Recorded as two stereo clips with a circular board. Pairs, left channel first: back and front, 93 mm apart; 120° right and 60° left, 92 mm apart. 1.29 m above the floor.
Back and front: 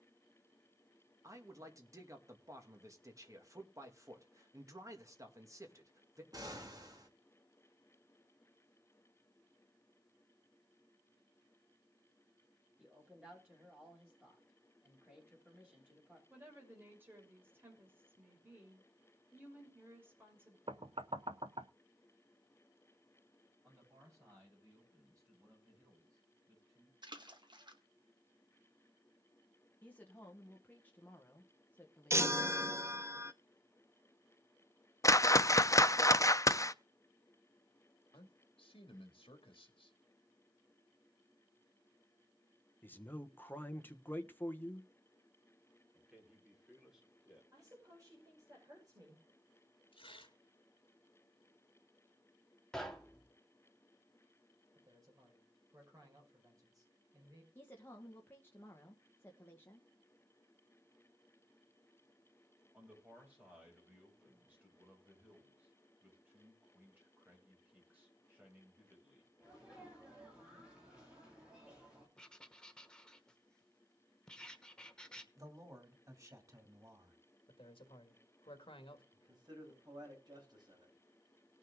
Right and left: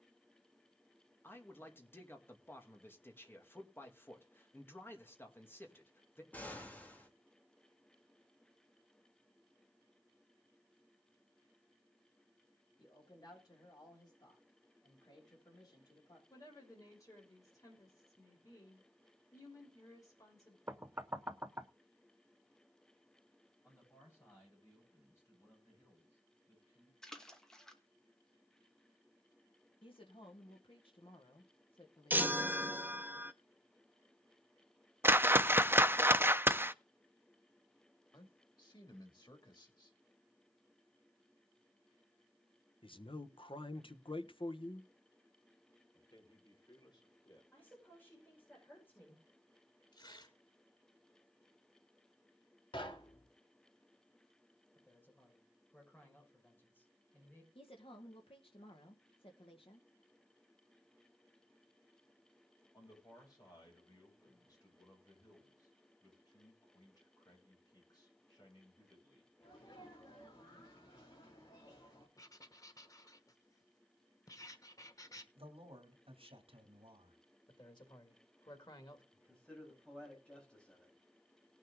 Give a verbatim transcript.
I would like to dig up the bottom of this ditch here, foot by foot, and dry the stuff and sift it. Then... He opened out to her all his thought, and craved her permission to depart. Whatever the nature of these tempests may be, human irresponsibility. On the far side of the open stood one of the hills, with two... He's at home and will preach tomorrow, said Felicia. I've seen him in circuses. Is no crime too great for you? Can he be fearless? Yeah. I suppose she thinks that hurts me. But there is a body. We're crying out for vengeance. And they... He's at home and will preach tomorrow, said Felicia. On the far side of the open stood one of the hills, with two quaint, craggy peaks shining vividly. The Lord of Chateau Noir. But there is a party. We're crying out. Consider the poetic justice of it.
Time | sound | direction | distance
1.2 | a man speaking | 55° right | 2 m
6.3 | an explosion | 45° right | 2 m
12.8 | a man speaking | 75° right | 7 m
16.3 | a woman speaking | 65° right | 5.5 m
20.7 | knocking | 5° right | 0.6 m
23.6 | a man speaking | 60° right | 9.5 m
27.0 | a splash | 35° right | 1.6 m
29.8 | a woman speaking | 110° right | 1.3 m
32.1 | a chime | 10° left | 0.7 m
35.0 | a whoosh | 125° left | 0.5 m
38.1 | a man speaking | 160° right | 2.5 m
42.8 | a man speaking | 110° right | 1.2 m
45.9 | a man speaking | 85° right | 4.5 m
47.5 | a woman speaking | 50° right | 6.5 m
49.9 | tearing paper | 155° right | 3.5 m
52.7 | knocking | 95° right | 1.8 m
54.8 | a man speaking | 50° right | 5 m
57.5 | a woman speaking | 115° right | 1.5 m
62.7 | a man speaking | 70° right | 7 m
69.4 | a sneeze | 75° right | 2.5 m
72.2 | writing | 100° right | 1.1 m
75.3 | a man speaking | 55° left | 2.5 m
77.5 | a man speaking | 155° right | 2 m
79.1 | a man speaking | 40° right | 6 m